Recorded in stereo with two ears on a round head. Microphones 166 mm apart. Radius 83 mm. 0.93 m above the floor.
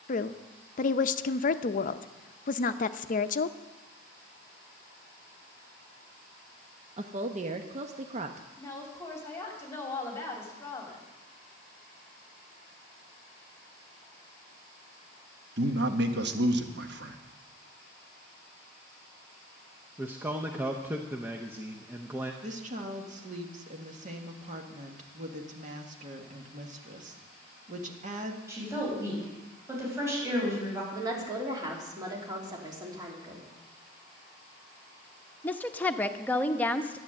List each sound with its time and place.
0.1 s a woman speaking: 45° left (ahead or behind), 0.6 m
7.0 s a woman speaking: 40° right (ahead or behind), 0.8 m
8.6 s a woman speaking: 15° left (ahead or behind), 3 m
15.6 s a man speaking: 60° right (ahead or behind), 1.3 m
20.0 s a man speaking: 10° right (ahead or behind), 0.8 m
22.4 s a woman speaking: 40° right (ahead or behind), 1.7 m
28.5 s a woman speaking: 15° right (ahead or behind), 5.5 m
30.9 s a woman speaking: 20° right (ahead or behind), 2.5 m
35.4 s a woman speaking: 10° left (ahead or behind), 0.7 m